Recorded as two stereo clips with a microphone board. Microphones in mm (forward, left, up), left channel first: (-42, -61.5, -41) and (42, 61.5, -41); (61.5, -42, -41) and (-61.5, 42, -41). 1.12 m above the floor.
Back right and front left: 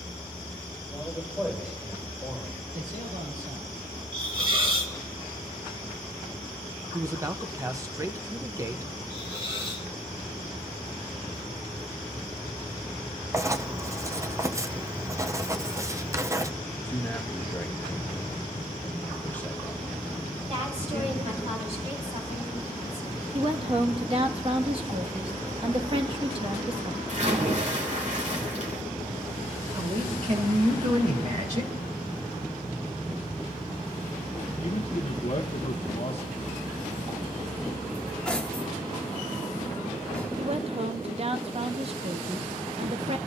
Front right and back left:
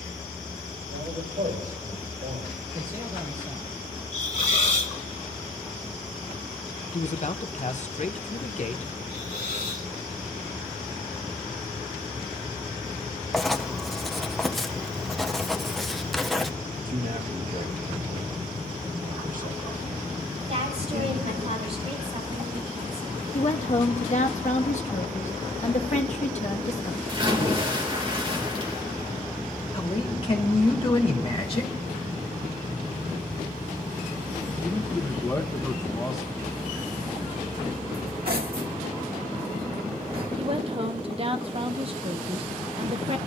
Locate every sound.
0.9 s a man speaking: 135° left, 4 m; by 2.6 s 130° left, 3 m
2.7 s a man speaking: 75° left, 3.5 m
4.1 s a hiss: 5° left, 2 m
6.9 s a man speaking: 10° right, 0.7 m
9.1 s a hiss: 120° left, 4.5 m
13.3 s writing: 55° left, 0.5 m
16.9 s a man speaking: 160° left, 1.6 m
20.5 s a woman speaking: 100° left, 7 m
23.3 s a woman speaking: 5° left, 1.3 m
27.1 s a splash: 90° left, 2.5 m
29.7 s a man speaking: 15° left, 2.5 m
34.6 s a man speaking: 100° right, 0.9 m
37.9 s cutlery clinking: 155° left, 1.7 m
40.4 s a woman speaking: 100° left, 0.7 m